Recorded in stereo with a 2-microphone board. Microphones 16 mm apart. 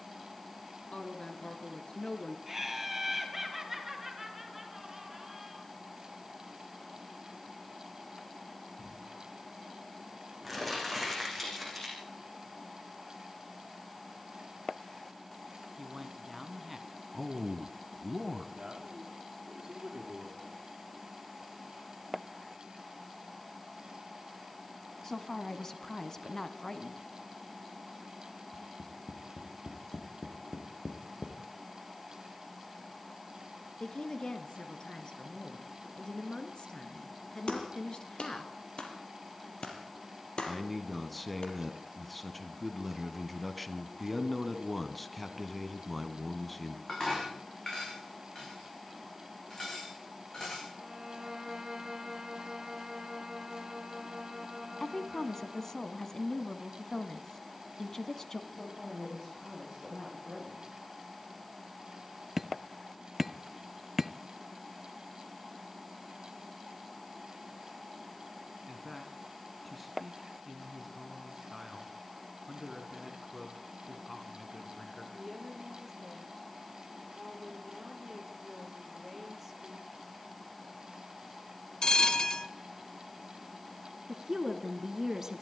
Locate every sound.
0.9 s a woman speaking: 50° left (ahead or behind), 2.5 m
2.5 s laughter: 10° right (ahead or behind), 4 m
8.8 s crumpling: 10° left (ahead or behind), 9 m
15.8 s a man speaking: 15° right (ahead or behind), 1.6 m
17.1 s a man speaking: 25° right (ahead or behind), 1.4 m
18.6 s a man speaking: 30° right (ahead or behind), 5 m
25.0 s a woman speaking: 20° left (ahead or behind), 1.4 m
28.5 s tapping: 65° left (ahead or behind), 3 m
33.8 s a woman speaking: 50° left (ahead or behind), 2.5 m
37.5 s a clap: 75° left (ahead or behind), 4 m
40.5 s a man speaking: centre (ahead or behind), 1.2 m
46.9 s dishes clattering: 40° left (ahead or behind), 9.5 m
50.7 s a violin: 40° right (ahead or behind), 2 m
54.8 s a woman speaking: 25° left (ahead or behind), 1.2 m
58.5 s a woman speaking: 25° left (ahead or behind), 9 m
62.4 s hammering: 20° right (ahead or behind), 0.7 m
68.7 s a man speaking: 5° right (ahead or behind), 2 m
75.1 s a woman speaking: 10° right (ahead or behind), 4.5 m
81.8 s a bell: 40° left (ahead or behind), 0.7 m
84.1 s a woman speaking: 35° right (ahead or behind), 1.6 m